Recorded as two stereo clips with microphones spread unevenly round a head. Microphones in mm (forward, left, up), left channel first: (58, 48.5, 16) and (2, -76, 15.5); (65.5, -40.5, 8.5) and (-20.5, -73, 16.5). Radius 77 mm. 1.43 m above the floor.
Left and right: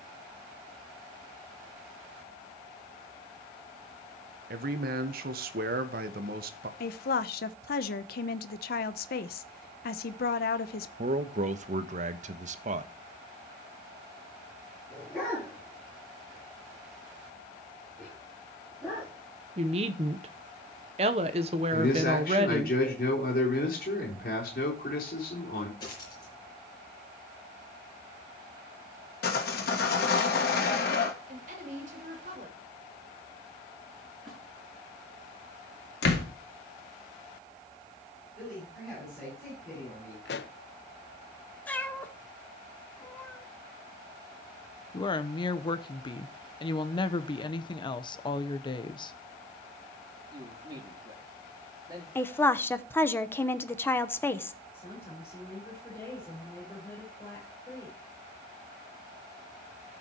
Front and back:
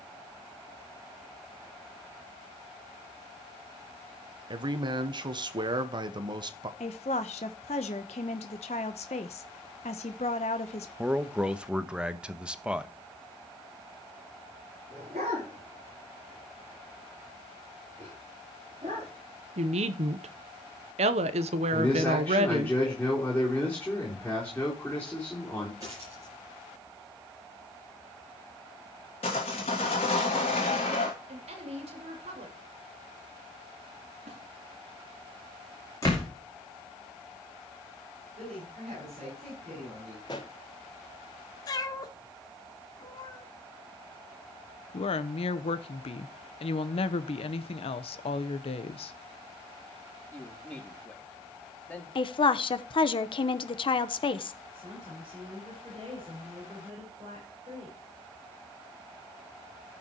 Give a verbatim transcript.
Every man shall swear by the most... A flush of pleasure came into the child's face as he brought out of his... Moral growth were dragged to the spot. You needn't. Ella is aware of it already. In this action, I judge no other minister and pass no criticism on... An enemy to the Republic. Lily, for heaven's sake, take pity on me. You are a mere working bee, and you will never be anything else all your days. You needn't wait. Then... A flush of pleasure came into the child's face. Sometimes he lingered for days in the neighborhood of Black Creek.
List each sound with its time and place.
4.5 s a man speaking: 125° right, 1.3 m
6.8 s a woman speaking: 60° left, 0.8 m
11.0 s a man speaking: 80° right, 1.1 m
14.9 s a dog barking: 150° left, 9.5 m
19.6 s a woman speaking: 165° right, 0.8 m
21.7 s a man speaking: 100° left, 3.5 m
25.8 s a dropped coin: 130° left, 5 m
29.2 s sawing: 65° left, 2.5 m
31.3 s a woman speaking: 160° right, 3 m
34.2 s a splash: 155° left, 7 m
36.0 s a door slam: 95° left, 2.5 m
38.4 s a man speaking: 160° left, 8.5 m
40.2 s a pop: 85° left, 0.6 m
41.7 s a cat meowing: 5° right, 1.2 m
44.9 s a woman speaking: 10° left, 0.9 m
50.3 s a man speaking: 55° right, 3.5 m
52.1 s a woman speaking: 10° right, 1.0 m
54.7 s a woman speaking: 140° left, 5 m